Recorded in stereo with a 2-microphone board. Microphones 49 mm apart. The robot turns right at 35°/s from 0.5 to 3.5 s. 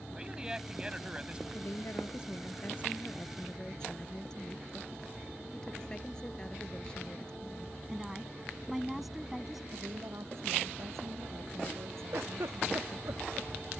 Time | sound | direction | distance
0.1 | a man speaking | 15° right (ahead or behind) | ?
1.5 | a woman speaking | 95° left | ?
7.9 | a woman speaking | 5° right (ahead or behind) | ?
9.7 | a woman speaking | 75° right (ahead or behind) | ?
12.1 | a giggle | 85° right | ?